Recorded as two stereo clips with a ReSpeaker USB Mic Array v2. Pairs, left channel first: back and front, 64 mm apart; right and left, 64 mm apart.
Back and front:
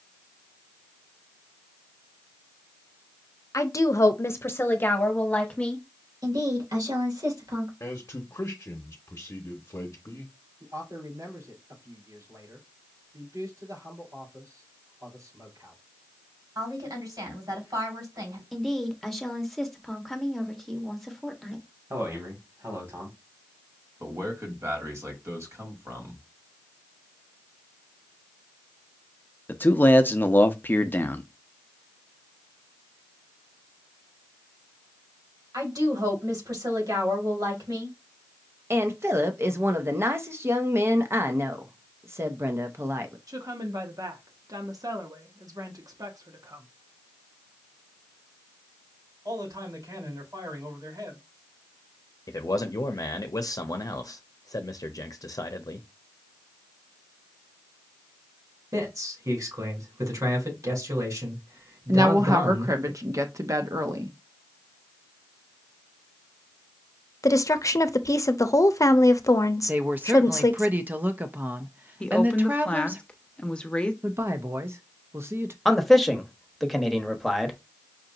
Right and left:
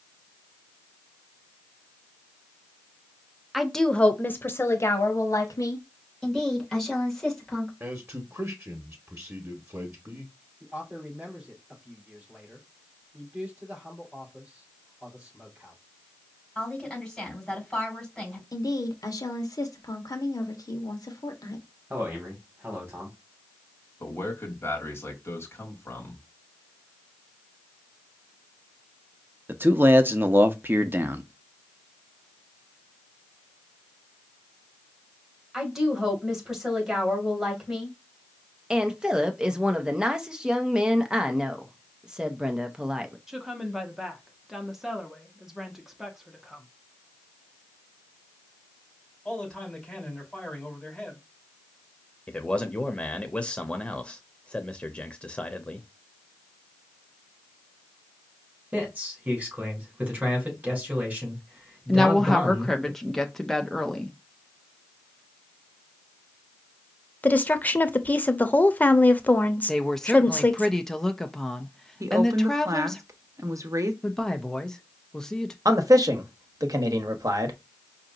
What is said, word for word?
I do hope Miss Priscilla Gower will like me. Indeed, I shall insist upon. As to Christians, proceeded Fledgeby. The author remembers it a few years later, reduced to the humble office of a smokehouse. All he could understand was that a far worse thing. Indeed, I shall insist upon coming over to you once a fortnight. Hello, Amory. Hello, Tom. But where could batteries like those come from? The two lads in the loft peered down. I do hope Miss Priscilla Gower will like me. And Philip is one of the nicest young men I know, said Brenda politely. She'll come in by the back, down the cellar way, as Wrent expects her to come. All the time the cannon are firing over their heads. If it wasn't your man, it was someone else, said Mister Jenks decidedly. Fitz, he exclaimed, with a triumphant gesticulation. Now we'll have our cribbage and get to bed early. The destruction of the peace of the whole family of Thorns. They were certainly pretty to look upon. He and opened the travelers the and was raised. Goodbye, boys. We'll see you. T- on the fishing, the Canadian replied.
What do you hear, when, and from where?
3.5 s a woman speaking: 175° left, 0.7 m; by 5.8 s 110° right, 1.3 m
6.2 s a woman speaking: 5° right, 2 m
7.8 s a man speaking: 145° left, 0.9 m
10.6 s a man speaking: 25° left, 4 m
16.6 s a woman speaking: 5° right, 4 m
18.5 s a woman speaking: 95° right, 1.1 m
21.9 s a man speaking: 35° left, 1.8 m
24.0 s a man speaking: 40° right, 1.9 m
29.5 s a man speaking: 130° left, 0.6 m
35.5 s a woman speaking: 10° left, 2 m
38.7 s a woman speaking: 20° left, 0.7 m
43.3 s a woman speaking: 5° left, 1.2 m
49.2 s a man speaking: 5° right, 4 m
52.3 s a man speaking: 160° right, 0.6 m
58.7 s a man speaking: 25° left, 3 m
61.9 s a woman speaking: 5° right, 0.9 m
67.2 s a woman speaking: 150° right, 0.6 m
69.7 s a woman speaking: 10° right, 0.6 m
72.0 s a woman speaking: 105° left, 0.8 m
74.0 s a man speaking: 10° right, 0.7 m
75.7 s a man speaking: 90° left, 0.9 m